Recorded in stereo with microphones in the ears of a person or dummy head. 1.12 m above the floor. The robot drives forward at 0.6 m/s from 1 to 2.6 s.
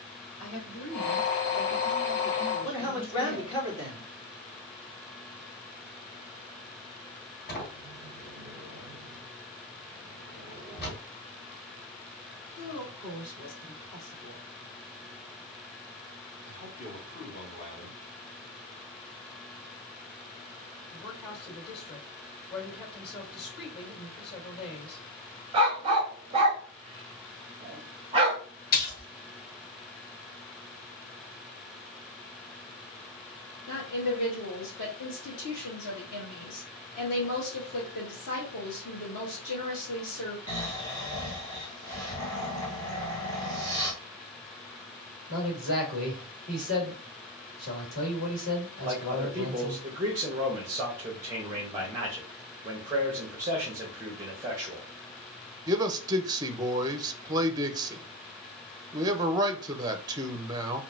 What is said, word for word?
I have dreamed that the power of technology... I wonder how much ground we covered then. Your course was impossible. I hope you'll approve, Uncle Adam. The workhouse to the district, where he kept himself discreetly hidden for several days. Not individuals, but institutions are the enemies, and they most afflict the disciples who the most generously serve. Not exactly. He said... Shall I tell you what he said? Like other peoples, the Greeks and Romans sought to obtain rain by magic, when prayers and processions had proved ineffectual. Give us Dixie, boys. Play Dixie. We have a right to that tune now.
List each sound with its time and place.
0.4 s a woman speaking: 55° left (ahead or behind), 3 m; by 3.6 s 75° left (ahead or behind), 2.5 m
2.6 s a man speaking: 25° left (ahead or behind), 1.8 m
7.5 s a sliding door: 55° left (ahead or behind), 3 m
12.6 s a woman speaking: 85° left, 1.9 m
16.4 s a man speaking: 30° left (ahead or behind), 1.5 m
20.9 s a woman speaking: 65° left (ahead or behind), 3 m
25.5 s a dog barking: 20° right (ahead or behind), 0.7 m
28.7 s a splash: 55° left (ahead or behind), 2 m
33.7 s a woman speaking: 80° left, 1.1 m
40.5 s snoring: 20° left (ahead or behind), 1.5 m
45.3 s a man speaking: 70° left (ahead or behind), 1.8 m
48.8 s a man speaking: 15° right (ahead or behind), 1.0 m
55.7 s a man speaking: 20° right (ahead or behind), 0.5 m